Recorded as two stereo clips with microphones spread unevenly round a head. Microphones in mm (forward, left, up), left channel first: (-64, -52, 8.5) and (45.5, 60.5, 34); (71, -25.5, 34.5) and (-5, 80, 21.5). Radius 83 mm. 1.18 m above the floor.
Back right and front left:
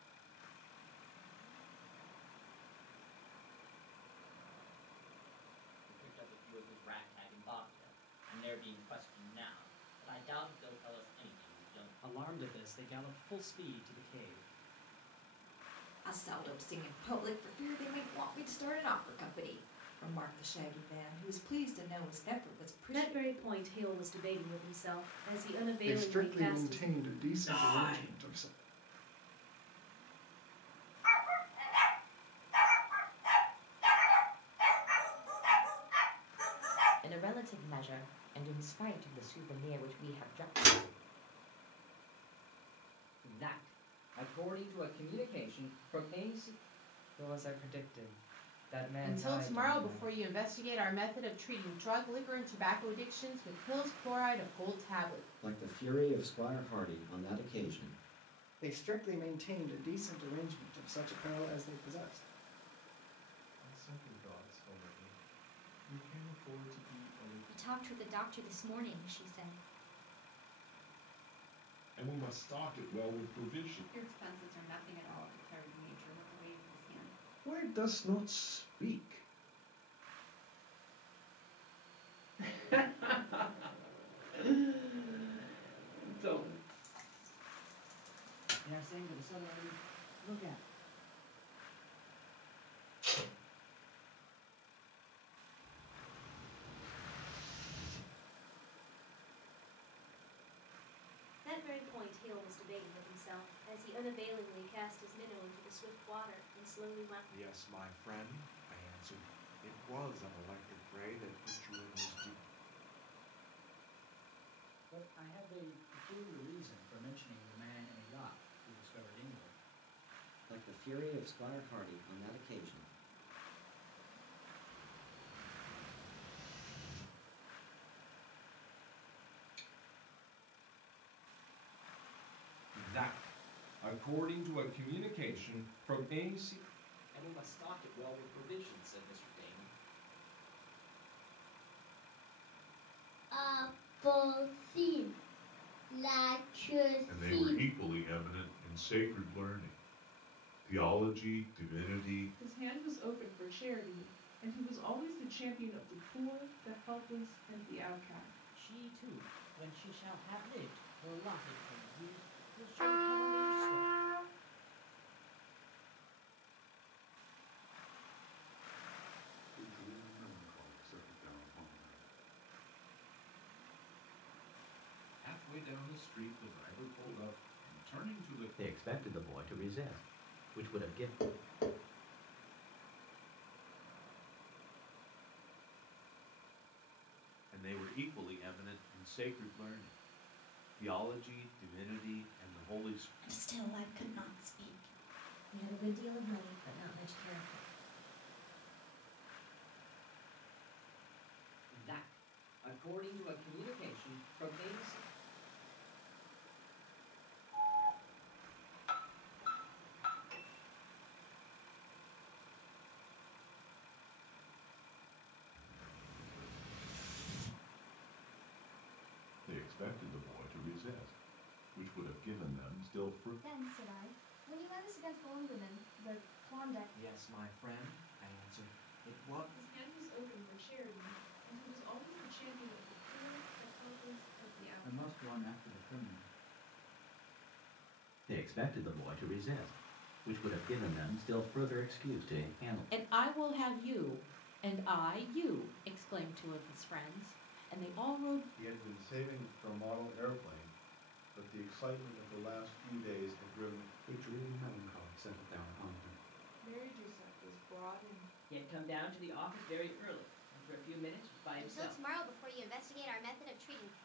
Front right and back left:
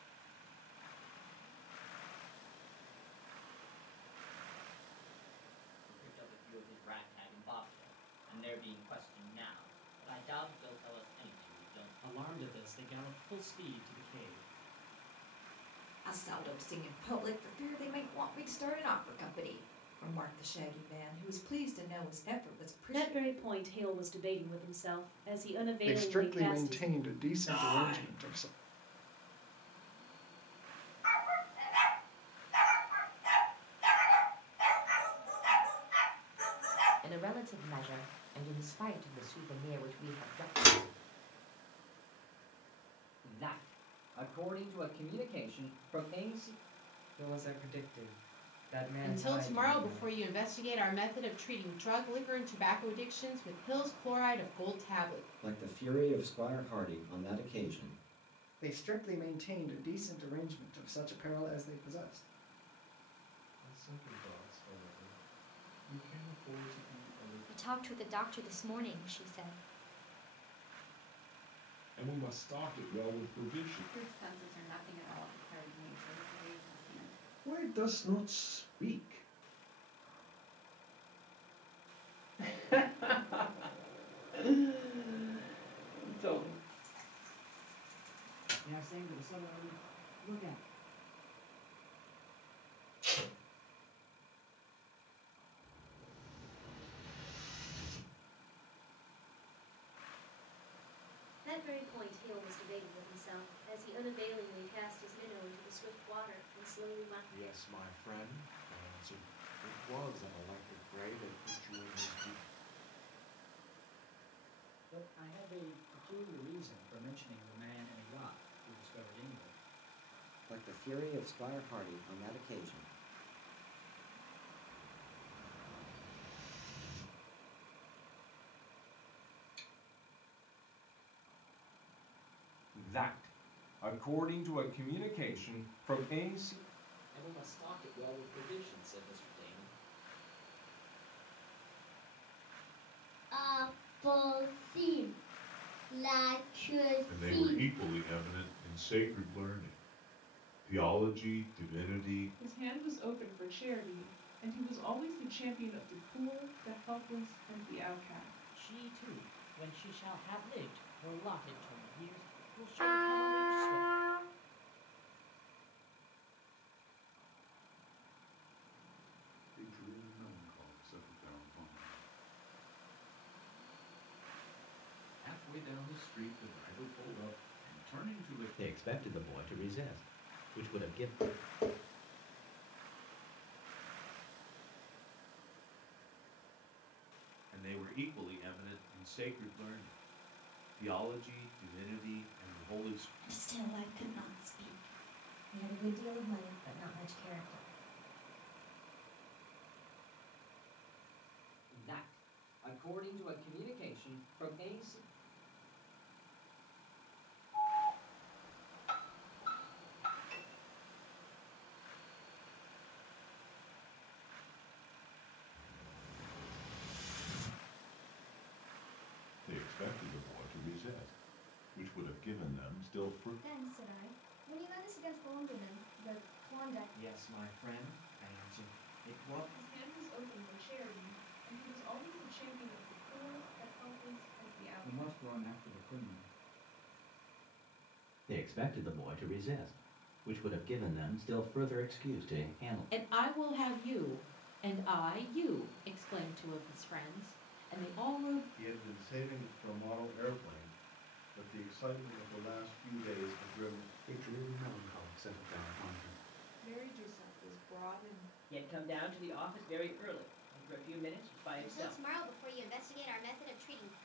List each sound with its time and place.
5.9 s a man speaking: 90° right, 1.1 m
12.0 s a man speaking: 165° left, 0.6 m
16.1 s a woman speaking: 95° right, 0.8 m
22.9 s a woman speaking: 80° left, 0.6 m
25.9 s a man speaking: 35° left, 0.6 m
27.5 s a shout: 155° right, 1.4 m
31.0 s a dog barking: 65° right, 0.8 m
37.0 s a woman speaking: 155° right, 0.6 m
40.5 s a thud: 55° left, 0.8 m
43.2 s a man speaking: 160° right, 0.9 m
47.2 s a man speaking: 135° left, 0.8 m
49.0 s a woman speaking: 35° right, 0.7 m
55.4 s a man speaking: 175° right, 0.8 m
58.6 s a man speaking: 80° right, 0.8 m
63.6 s a man speaking: 120° left, 1.4 m
67.5 s a woman speaking: 40° left, 0.6 m
72.0 s a man speaking: 175° left, 1.1 m
73.9 s a woman speaking: 175° right, 1.4 m
77.5 s a woman speaking: 165° left, 0.8 m
82.4 s laughter: 20° left, 0.6 m
86.7 s frying: 100° right, 0.6 m
88.7 s a man speaking: 170° left, 1.2 m
93.0 s tape being pulled: 140° left, 1.1 m
95.6 s an explosion: 20° left, 0.7 m
101.5 s a woman speaking: 130° left, 1.1 m
107.3 s a man speaking: 60° right, 0.6 m
111.5 s a squeak: straight behind, 1.1 m
114.9 s a man speaking: 150° left, 1.0 m
120.5 s a man speaking: 65° left, 0.5 m
124.7 s an explosion: 120° left, 0.5 m
129.6 s chewing: 80° left, 1.3 m
132.8 s a man speaking: 20° left, 0.8 m
137.1 s a man speaking: 145° right, 0.9 m
143.3 s singing: 170° left, 1.0 m
147.1 s a man speaking: 165° right, 1.2 m
152.4 s a woman speaking: 120° left, 0.9 m
158.6 s a man speaking: 10° right, 0.5 m
162.8 s a trumpet: 110° left, 0.5 m
169.6 s a man speaking: 90° right, 0.7 m
175.2 s a man speaking: straight behind, 1.3 m
178.6 s a man speaking: 45° right, 0.5 m
181.2 s tapping: 95° right, 0.6 m
187.5 s a man speaking: 145° left, 0.6 m
193.2 s a woman speaking: 105° right, 0.7 m
195.5 s a woman speaking: 155° right, 1.5 m
201.7 s a man speaking: 120° right, 0.9 m
207.5 s an alarm: 110° right, 0.7 m
210.3 s a piano: 120° left, 1.4 m
215.5 s an explosion: 40° left, 0.8 m
219.5 s a man speaking: 20° right, 0.6 m
223.4 s a woman speaking: 125° left, 1.5 m
226.9 s a man speaking: 55° right, 0.9 m
229.5 s a woman speaking: 160° right, 1.4 m
234.8 s a man speaking: 160° right, 0.6 m
238.3 s a man speaking: 170° right, 1.4 m
242.9 s a woman speaking: 95° right, 0.5 m
248.6 s a man speaking: 70° right, 0.7 m
254.1 s a man speaking: 100° left, 0.7 m
256.6 s a woman speaking: 110° left, 1.3 m
258.5 s a man speaking: 135° right, 0.7 m
261.6 s a woman speaking: 55° right, 0.5 m